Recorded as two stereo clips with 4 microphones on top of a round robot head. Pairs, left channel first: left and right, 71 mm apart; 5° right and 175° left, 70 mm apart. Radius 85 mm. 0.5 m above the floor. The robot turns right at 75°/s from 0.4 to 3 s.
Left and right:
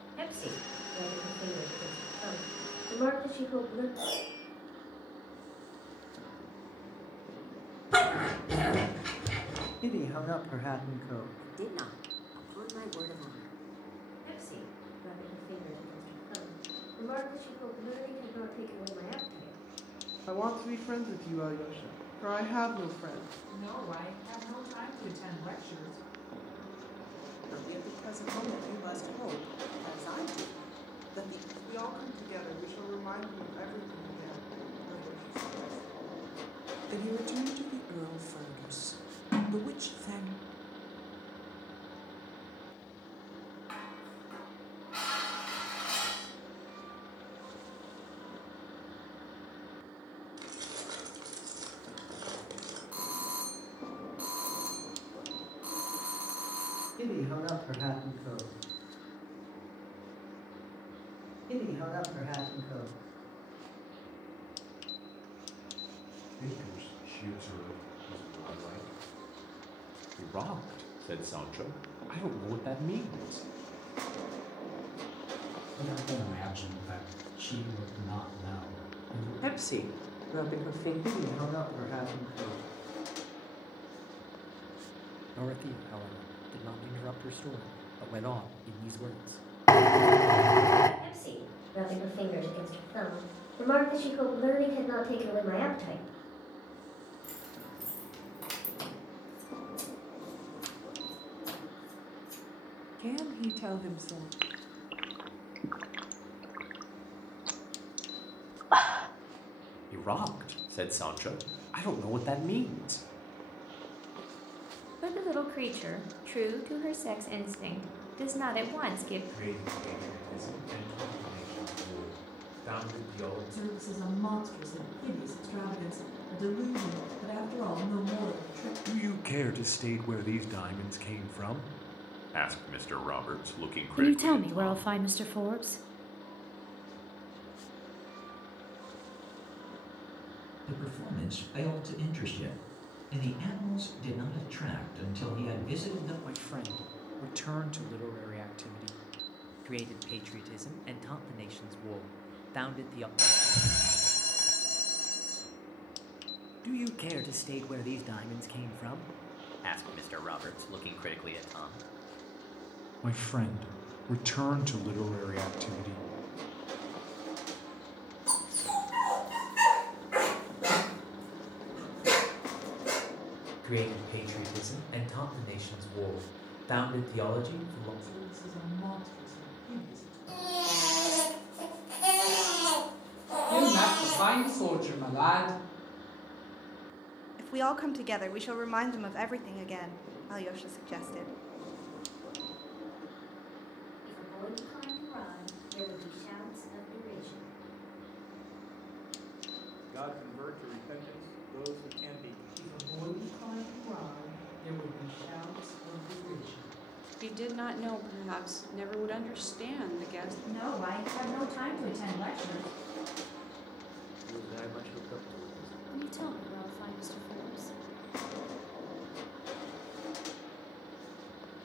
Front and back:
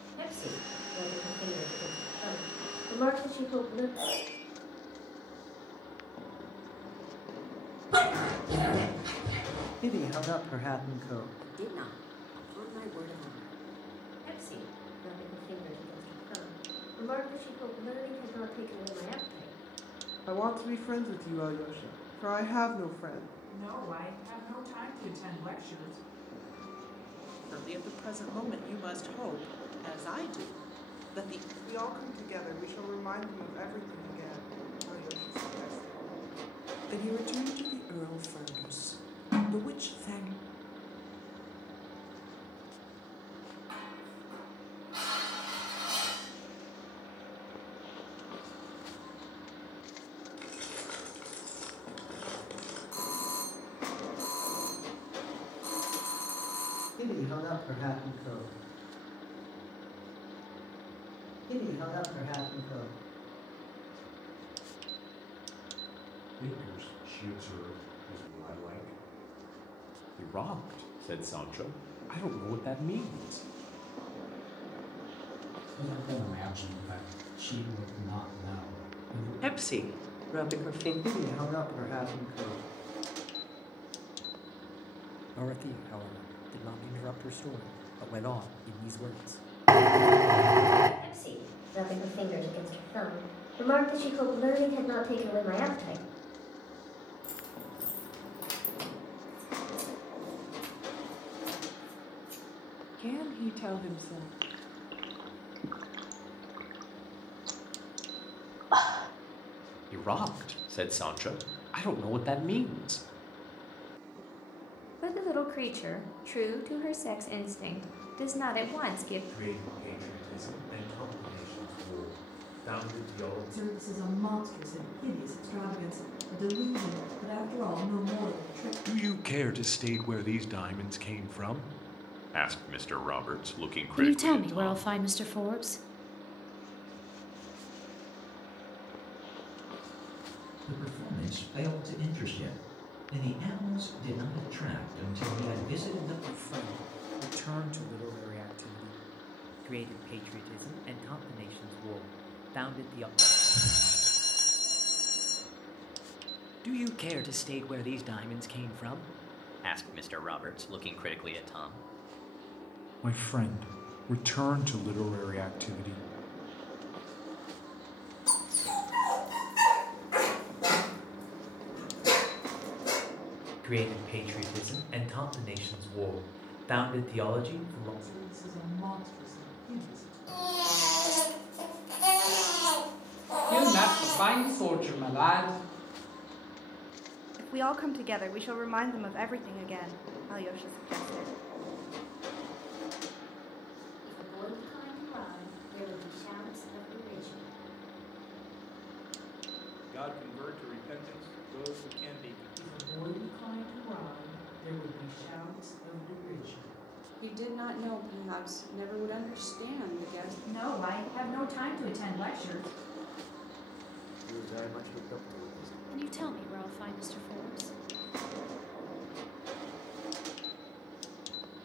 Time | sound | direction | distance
0.2 | a woman speaking | 160° right | 2.5 m
4.0 | a piano | 60° left | 3 m
7.9 | a dog barking | 170° left | 2.5 m
9.8 | a man speaking | 40° left | 0.9 m
11.4 | a woman speaking | 135° right | 1.2 m
14.2 | a woman speaking | 45° left | 2.5 m
20.3 | a woman speaking | 25° left | 0.8 m
23.5 | a woman speaking | 135° left | 5.5 m
27.5 | a woman speaking | 75° left | 1.3 m
31.5 | a woman speaking | 45° left | 1.8 m
36.9 | a woman speaking | 50° right | 1.2 m
39.3 | a snare drum | 145° left | 5 m
43.7 | dishes clattering | 165° left | 4 m
50.4 | keys jangling | 75° right | 1.4 m
52.9 | a doorbell | 35° right | 1.9 m
57.0 | a man speaking | 30° right | 2.5 m
61.5 | a man speaking | 25° right | 3 m
66.4 | a man speaking | 140° left | 4.5 m
70.2 | a man speaking | 40° right | 0.8 m
75.8 | a man speaking | 155° left | 4 m
79.4 | a woman speaking | 80° left | 1.3 m
81.0 | a man speaking | 50° left | 1.5 m
85.4 | a man speaking | 40° right | 0.8 m
89.7 | a drill | 135° left | 0.6 m
91.0 | a woman speaking | 45° left | 3 m
97.2 | keys jangling | straight ahead | 2 m
98.8 | scissors | 120° left | 5 m
103.0 | a woman speaking | 55° right | 1.1 m
104.4 | a gasp | 165° right | 0.5 m
109.9 | a man speaking | 60° left | 1.2 m
115.0 | a woman speaking | 40° right | 1.1 m
119.3 | a man speaking | 35° right | 3.5 m
123.5 | a woman speaking | 135° left | 5 m
128.8 | a man speaking | 70° left | 1.0 m
134.0 | a woman speaking | 105° right | 0.7 m
140.7 | a man speaking | 165° left | 5.5 m
146.2 | a man speaking | 160° right | 1.0 m
149.7 | a man speaking | 165° right | 0.7 m
153.2 | a bell | 25° left | 0.6 m
156.6 | a man speaking | 75° left | 0.9 m
163.0 | a man speaking | 35° left | 1.0 m
168.3 | a dog barking | 15° left | 4 m
173.6 | a man speaking | 110° left | 2 m
178.0 | a woman speaking | 130° left | 4.5 m
180.3 | a baby crying | 35° left | 3 m
183.5 | a woman speaking | 65° left | 3 m
187.4 | a woman speaking | 165° left | 0.7 m
194.1 | a woman speaking | 20° left | 4.5 m
199.9 | a man speaking | 85° right | 1.4 m
202.6 | a woman speaking | 25° right | 2.5 m
207.2 | a woman speaking | 170° right | 1.4 m
210.4 | a woman speaking | 15° left | 3.5 m
214.3 | a man speaking | 20° left | 1.4 m
215.9 | a woman speaking | 80° left | 1.2 m